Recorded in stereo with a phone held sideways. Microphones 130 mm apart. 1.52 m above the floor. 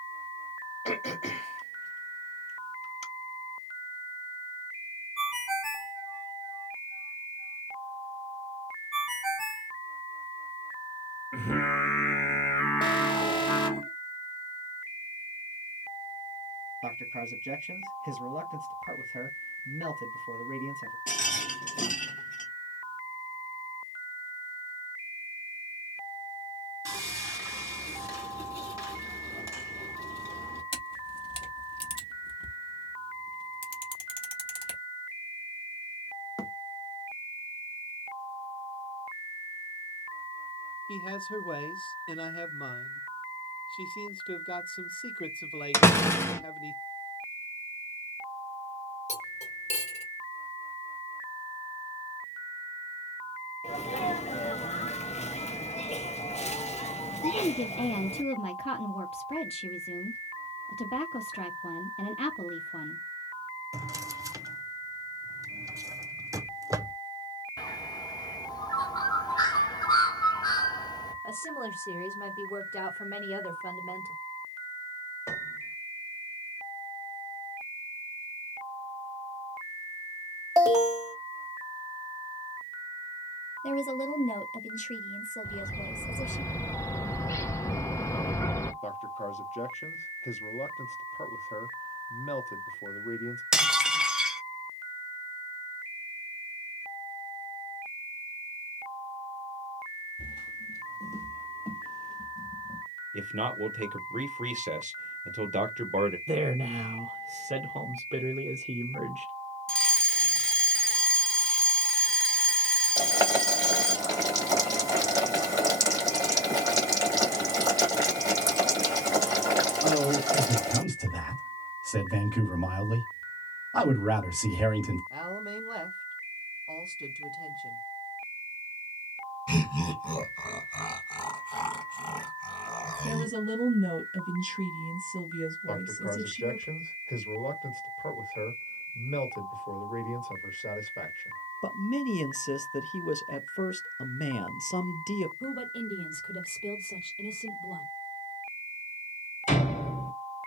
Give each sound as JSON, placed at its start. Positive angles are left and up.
{"t": 0.8, "sound": "throat clearing", "side_deg": 60, "distance_m": 1.8}
{"t": 5.2, "sound": "a ringtone", "side_deg": 0, "distance_m": 1.0}
{"t": 11.3, "sound": "singing", "side_deg": 15, "distance_m": 1.5}
{"t": 12.8, "sound": "an alarm", "side_deg": 40, "distance_m": 1.7}
{"t": 16.8, "sound": "a man speaking", "side_deg": -80, "distance_m": 1.4}
{"t": 21.1, "sound": "a rattle", "side_deg": 80, "distance_m": 0.9}
{"t": 26.9, "sound": "sawing", "side_deg": -25, "distance_m": 1.9}
{"t": 30.7, "sound": "a camera shutter", "side_deg": 40, "distance_m": 1.4}
{"t": 36.4, "sound": "a thud", "side_deg": 25, "distance_m": 0.9}
{"t": 40.9, "sound": "a man speaking", "side_deg": 40, "distance_m": 0.6}
{"t": 45.7, "sound": "a door slam", "side_deg": 20, "distance_m": 0.9}
{"t": 49.1, "sound": "cutlery clinking", "side_deg": 60, "distance_m": 1.9}
{"t": 53.6, "sound": "a sneeze", "side_deg": 60, "distance_m": 0.9}
{"t": 57.2, "sound": "a woman speaking", "side_deg": 50, "distance_m": 0.7}
{"t": 63.7, "sound": "a drawer", "side_deg": -25, "distance_m": 0.6}
{"t": 67.6, "sound": "a bird", "side_deg": 30, "distance_m": 0.8}
{"t": 71.2, "sound": "a woman speaking", "side_deg": 20, "distance_m": 1.5}
{"t": 75.3, "sound": "a piano", "side_deg": 20, "distance_m": 1.0}
{"t": 80.6, "sound": "an alarm", "side_deg": -25, "distance_m": 2.0}
{"t": 83.6, "sound": "a woman speaking", "side_deg": 70, "distance_m": 0.9}
{"t": 85.5, "sound": "a bird", "side_deg": 25, "distance_m": 0.7}
{"t": 88.8, "sound": "a man speaking", "side_deg": 60, "distance_m": 0.9}
{"t": 93.5, "sound": "dishes clattering", "side_deg": -5, "distance_m": 0.5}
{"t": 100.2, "sound": "footsteps", "side_deg": 35, "distance_m": 1.9}
{"t": 103.1, "sound": "a man speaking", "side_deg": -70, "distance_m": 1.0}
{"t": 106.3, "sound": "a man speaking", "side_deg": -65, "distance_m": 1.0}
{"t": 109.7, "sound": "a fire alarm", "side_deg": 5, "distance_m": 1.0}
{"t": 113.0, "sound": "boiling", "side_deg": -25, "distance_m": 2.0}
{"t": 119.8, "sound": "a man speaking", "side_deg": -25, "distance_m": 2.0}
{"t": 125.1, "sound": "a woman speaking", "side_deg": -35, "distance_m": 1.2}
{"t": 129.5, "sound": "laughter", "side_deg": 35, "distance_m": 1.2}
{"t": 133.0, "sound": "a woman speaking", "side_deg": -80, "distance_m": 1.9}
{"t": 135.7, "sound": "a man speaking", "side_deg": 85, "distance_m": 1.2}
{"t": 141.6, "sound": "a man speaking", "side_deg": 70, "distance_m": 0.6}
{"t": 145.4, "sound": "a woman speaking", "side_deg": 45, "distance_m": 1.5}
{"t": 149.5, "sound": "a door slam", "side_deg": 70, "distance_m": 1.6}